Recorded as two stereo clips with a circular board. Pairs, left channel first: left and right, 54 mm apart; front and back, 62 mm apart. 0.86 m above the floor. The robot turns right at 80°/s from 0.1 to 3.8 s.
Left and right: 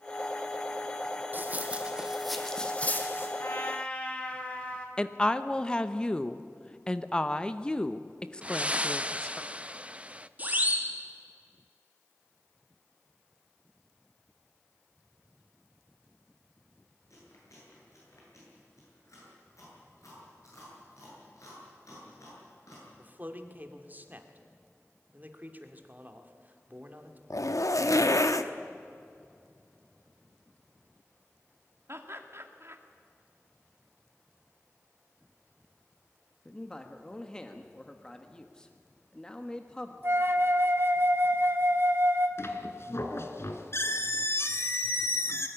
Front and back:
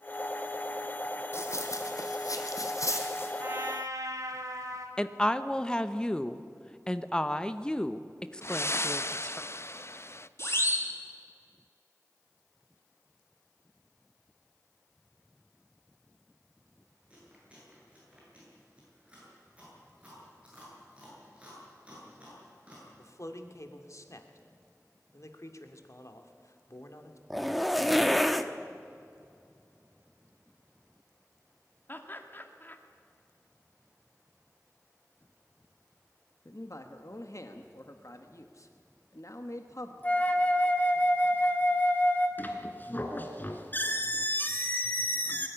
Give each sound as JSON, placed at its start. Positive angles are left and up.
{"t": 1.3, "sound": "running footsteps", "azimuth_deg": -40, "distance_m": 2.0}
{"t": 3.4, "sound": "a trumpet", "azimuth_deg": 125, "distance_m": 2.0}
{"t": 5.0, "sound": "a woman speaking", "azimuth_deg": 50, "distance_m": 0.8}
{"t": 8.4, "sound": "breathing", "azimuth_deg": -30, "distance_m": 0.6}
{"t": 10.4, "sound": "a siren", "azimuth_deg": -35, "distance_m": 2.5}
{"t": 17.1, "sound": "chewing", "azimuth_deg": 110, "distance_m": 9.5}
{"t": 23.0, "sound": "a man speaking", "azimuth_deg": -35, "distance_m": 2.0}
{"t": 27.3, "sound": "a zipper", "azimuth_deg": 90, "distance_m": 0.9}
{"t": 31.9, "sound": "laughter", "azimuth_deg": -55, "distance_m": 2.0}
{"t": 36.5, "sound": "a man speaking", "azimuth_deg": 15, "distance_m": 1.2}
{"t": 40.0, "sound": "a flute", "azimuth_deg": -60, "distance_m": 1.7}
{"t": 42.4, "sound": "a squeak", "azimuth_deg": 55, "distance_m": 2.0}